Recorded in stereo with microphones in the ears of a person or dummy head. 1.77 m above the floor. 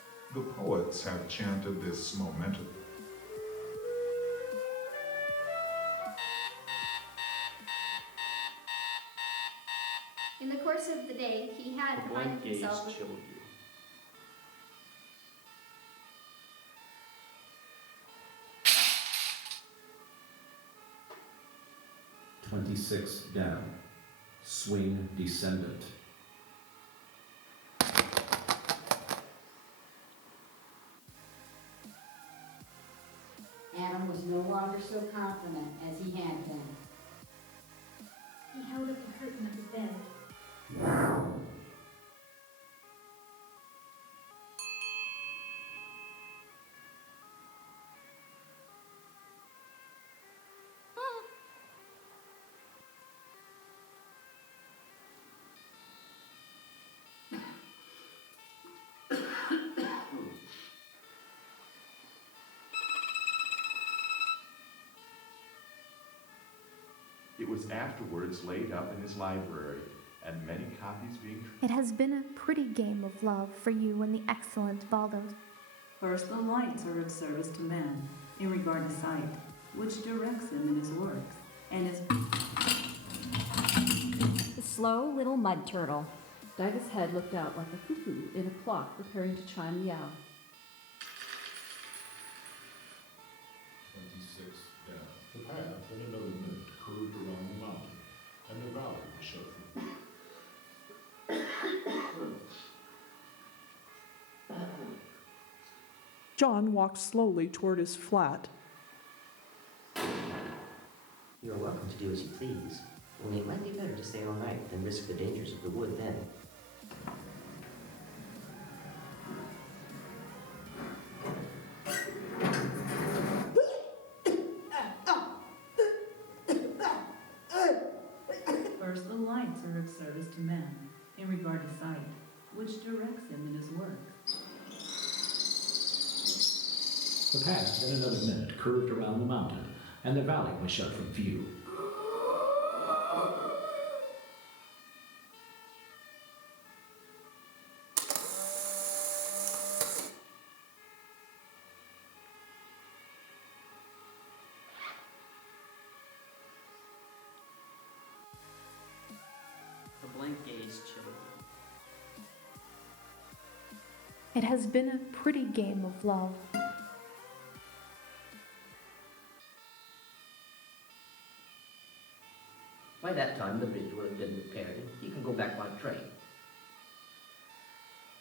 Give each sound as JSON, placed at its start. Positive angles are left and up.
{"t": 0.3, "sound": "a man speaking", "side_deg": 5, "distance_m": 3.5}
{"t": 2.8, "sound": "a flute", "side_deg": 25, "distance_m": 7.5}
{"t": 6.2, "sound": "an alarm clock", "side_deg": 55, "distance_m": 2.0}
{"t": 10.4, "sound": "a woman speaking", "side_deg": -55, "distance_m": 3.5}
{"t": 12.0, "sound": "a man speaking", "side_deg": -20, "distance_m": 1.8}
{"t": 18.6, "sound": "crushing", "side_deg": -35, "distance_m": 0.8}
{"t": 21.1, "sound": "a snare drum", "side_deg": 25, "distance_m": 7.0}
{"t": 22.4, "sound": "a man speaking", "side_deg": -80, "distance_m": 2.0}
{"t": 27.8, "sound": "a bird", "side_deg": -70, "distance_m": 0.7}
{"t": 33.7, "sound": "a woman speaking", "side_deg": -60, "distance_m": 4.5}
{"t": 38.5, "sound": "a woman speaking", "side_deg": 25, "distance_m": 5.5}
{"t": 40.7, "sound": "a whoosh", "side_deg": -70, "distance_m": 5.5}
{"t": 44.6, "sound": "a bell", "side_deg": -15, "distance_m": 1.0}
{"t": 51.0, "sound": "a squeak", "side_deg": 5, "distance_m": 0.9}
{"t": 57.3, "sound": "a cough", "side_deg": 75, "distance_m": 3.5}
{"t": 62.7, "sound": "a violin", "side_deg": 35, "distance_m": 0.5}
{"t": 67.4, "sound": "a man speaking", "side_deg": -5, "distance_m": 3.5}
{"t": 71.6, "sound": "a woman speaking", "side_deg": -55, "distance_m": 0.5}
{"t": 76.0, "sound": "a woman speaking", "side_deg": 65, "distance_m": 4.0}
{"t": 82.1, "sound": "a rattle", "side_deg": 50, "distance_m": 1.7}
{"t": 84.6, "sound": "a woman speaking", "side_deg": 30, "distance_m": 0.7}
{"t": 86.6, "sound": "a woman speaking", "side_deg": 25, "distance_m": 1.0}
{"t": 91.0, "sound": "a dropped coin", "side_deg": -60, "distance_m": 4.0}
{"t": 93.8, "sound": "a man speaking", "side_deg": -45, "distance_m": 8.0}
{"t": 95.3, "sound": "a man speaking", "side_deg": 30, "distance_m": 7.0}
{"t": 99.8, "sound": "a cough", "side_deg": -10, "distance_m": 3.0}
{"t": 106.4, "sound": "a woman speaking", "side_deg": 45, "distance_m": 0.5}
{"t": 110.0, "sound": "an explosion", "side_deg": 0, "distance_m": 1.7}
{"t": 111.4, "sound": "a man speaking", "side_deg": -30, "distance_m": 4.0}
{"t": 116.9, "sound": "a sliding door", "side_deg": 45, "distance_m": 1.9}
{"t": 123.5, "sound": "a shout", "side_deg": 60, "distance_m": 3.0}
{"t": 128.8, "sound": "a woman speaking", "side_deg": -50, "distance_m": 4.5}
{"t": 134.3, "sound": "a bird", "side_deg": 35, "distance_m": 6.0}
{"t": 137.3, "sound": "a man speaking", "side_deg": -40, "distance_m": 2.5}
{"t": 141.7, "sound": "breathing", "side_deg": -15, "distance_m": 6.5}
{"t": 148.0, "sound": "a camera shutter", "side_deg": -65, "distance_m": 1.6}
{"t": 154.7, "sound": "a zipper", "side_deg": -30, "distance_m": 2.5}
{"t": 160.0, "sound": "a man speaking", "side_deg": 50, "distance_m": 3.5}
{"t": 164.3, "sound": "a woman speaking", "side_deg": 40, "distance_m": 0.8}
{"t": 166.5, "sound": "a guitar", "side_deg": 65, "distance_m": 2.0}
{"t": 173.0, "sound": "a man speaking", "side_deg": 10, "distance_m": 4.5}